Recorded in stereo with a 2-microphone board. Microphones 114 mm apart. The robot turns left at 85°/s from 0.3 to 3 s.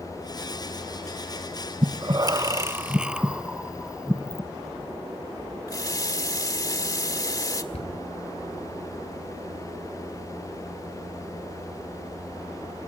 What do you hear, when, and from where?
1.8 s breathing: 35° right (ahead or behind), 0.7 m; by 4.4 s 10° right (ahead or behind), 0.7 m
5.7 s a running tap: 30° left (ahead or behind), 1.5 m
7.7 s a cupboard door: 65° left (ahead or behind), 5 m